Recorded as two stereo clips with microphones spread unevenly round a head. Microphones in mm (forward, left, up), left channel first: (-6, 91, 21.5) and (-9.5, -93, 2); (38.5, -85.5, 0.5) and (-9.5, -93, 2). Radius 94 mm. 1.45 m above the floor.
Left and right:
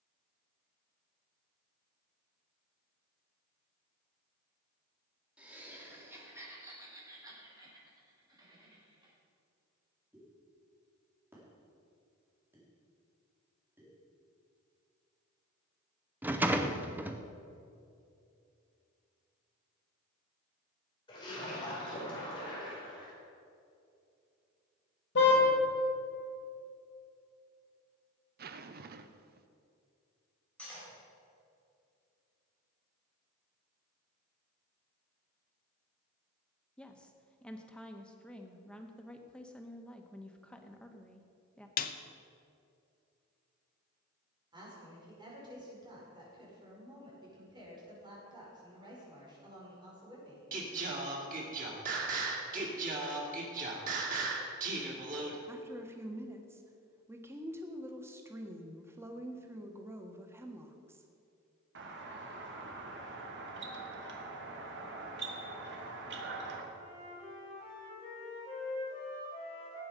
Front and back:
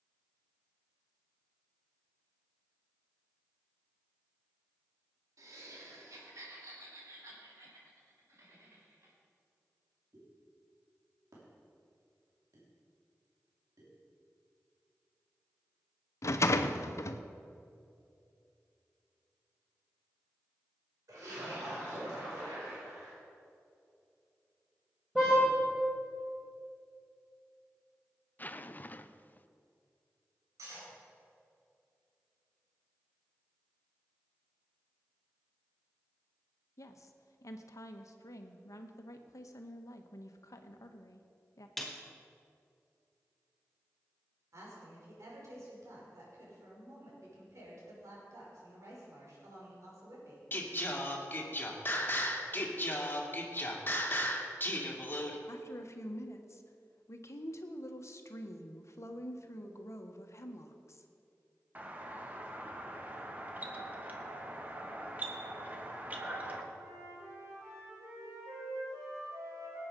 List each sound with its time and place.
5.4 s laughter: 175° right, 3 m; by 9.1 s 160° right, 6 m
10.1 s a pop: 170° right, 4 m
16.2 s a rattle: 10° right, 0.8 m
21.1 s a splash: 155° left, 5 m
25.1 s a car horn: 110° left, 3 m
28.4 s a zipper: 50° right, 0.7 m
30.6 s cutlery clinking: 170° left, 5 m
36.8 s a woman speaking: 5° left, 1.2 m
41.8 s a snare drum: 100° left, 0.7 m
44.5 s a woman speaking: 160° right, 5.5 m
50.5 s singing: 40° right, 2.5 m
55.5 s a woman speaking: 15° right, 1.4 m
61.8 s a doorbell: 115° right, 2.0 m
66.7 s a flute: 150° left, 4 m